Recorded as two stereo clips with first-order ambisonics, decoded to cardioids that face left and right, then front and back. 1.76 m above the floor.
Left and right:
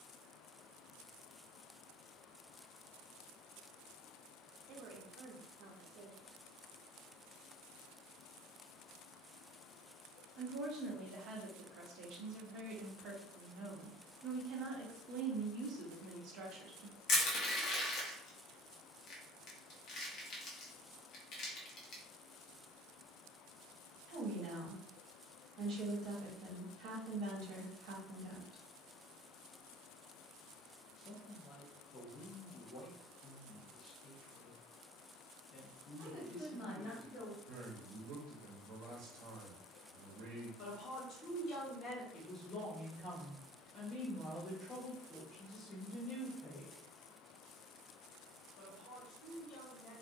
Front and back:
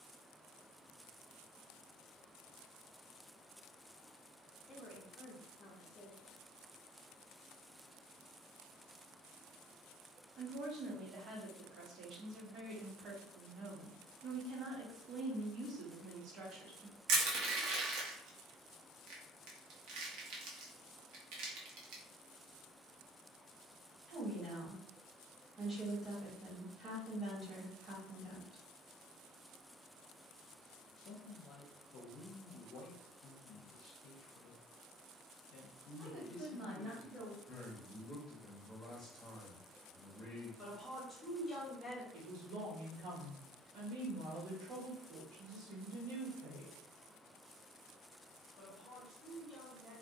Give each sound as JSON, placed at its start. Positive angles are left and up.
{"t": 4.7, "sound": "a woman speaking", "azimuth_deg": -65, "distance_m": 0.7}
{"t": 10.4, "sound": "a woman speaking", "azimuth_deg": -130, "distance_m": 0.8}
{"t": 17.1, "sound": "crushing", "azimuth_deg": 145, "distance_m": 0.7}
{"t": 24.1, "sound": "a woman speaking", "azimuth_deg": -115, "distance_m": 1.3}
{"t": 31.0, "sound": "a man speaking", "azimuth_deg": 35, "distance_m": 0.6}
{"t": 36.0, "sound": "a woman speaking", "azimuth_deg": 125, "distance_m": 1.1}
{"t": 37.5, "sound": "a man speaking", "azimuth_deg": -90, "distance_m": 0.8}
{"t": 40.6, "sound": "a woman speaking", "azimuth_deg": 85, "distance_m": 0.8}
{"t": 42.1, "sound": "a woman speaking", "azimuth_deg": 160, "distance_m": 1.1}
{"t": 48.6, "sound": "a woman speaking", "azimuth_deg": 90, "distance_m": 0.9}